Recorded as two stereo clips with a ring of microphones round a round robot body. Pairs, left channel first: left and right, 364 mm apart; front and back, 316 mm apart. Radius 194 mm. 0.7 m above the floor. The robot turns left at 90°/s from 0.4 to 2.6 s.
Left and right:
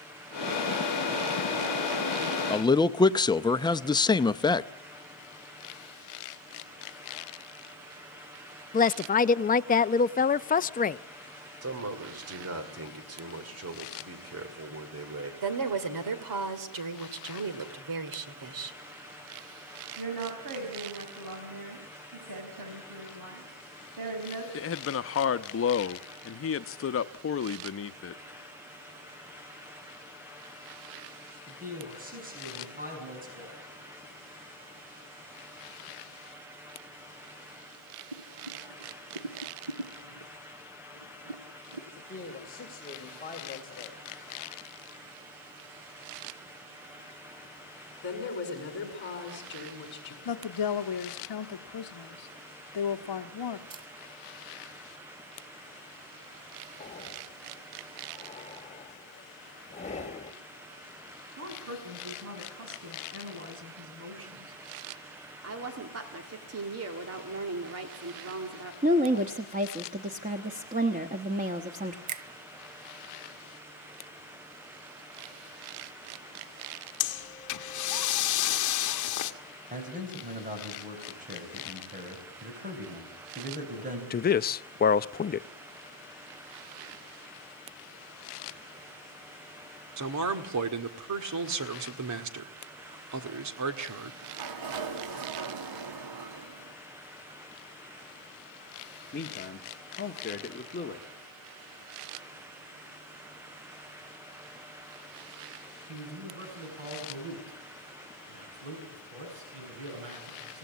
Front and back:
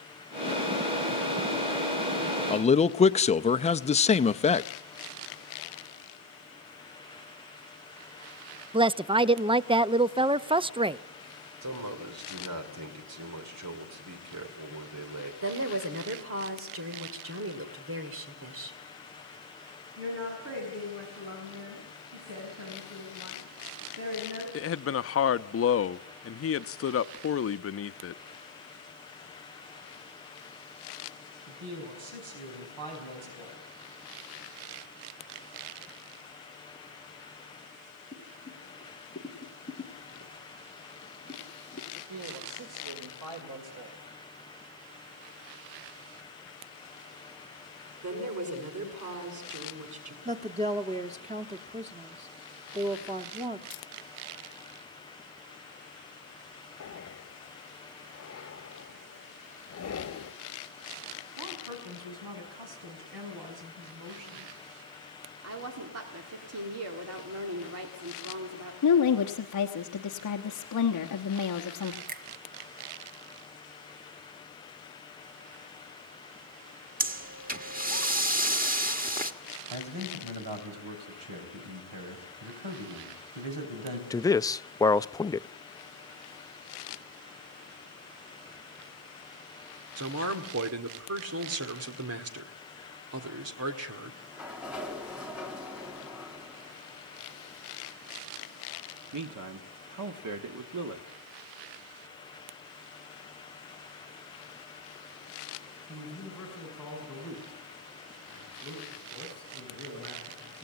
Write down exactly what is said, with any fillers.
A little quicksilver has the same effect. Blessed if I didn't like that little feller frustrate. Some mothers do not think it's too much trouble to be careful where they lay. Then there was another pause, during which Joey looked very sheepish. You're not afraid to be alone here, he said, coming through the night. It had been a hard blow, and he had stood up poorly beneath it. He had succeeded five minutes ago. He had succeeded five minutes ago. Then there was another pause during which Joey... Let the Delawares count their prisoners. They will find warmth. No language suffices to describe the splendor of the males of some... To this, Wiles pointed. Some are employed in the personal service of the master. Others are charged. Meantime, how fared it with Lily?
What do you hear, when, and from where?
2.5 s a man speaking: 40° left, 0.6 m; by 4.7 s 30° left, 0.6 m
8.7 s a woman speaking: 125° left, 0.6 m
11.6 s a man speaking: 140° right, 3 m
15.4 s a woman speaking: 125° right, 2.5 m
20.0 s a woman speaking: 130° right, 5 m
24.5 s a man speaking: 40° left, 0.7 m
31.5 s a man speaking: 160° right, 5 m
38.1 s boiling: 70° right, 1.5 m
42.0 s a man speaking: 155° left, 3 m
48.0 s a woman speaking: 150° left, 7.5 m
50.2 s a woman speaking: 110° left, 1.2 m
53.7 s a camera shutter: 20° right, 3.5 m
56.8 s breathing: 20° left, 1.3 m
61.4 s a woman speaking: 145° right, 6 m
65.4 s a woman speaking: 140° right, 2 m
68.8 s a woman speaking: 25° right, 1.2 m
72.1 s a finger snap: 120° right, 0.9 m
77.0 s breathing: 120° left, 1.6 m
79.7 s a man speaking: 160° right, 5 m
84.1 s a man speaking: 65° left, 0.5 m
90.0 s a man speaking: 135° right, 1.9 m
94.2 s a sliding door: 95° right, 1.9 m
99.1 s a man speaking: 155° left, 1.3 m
105.9 s a man speaking: 85° right, 8.5 m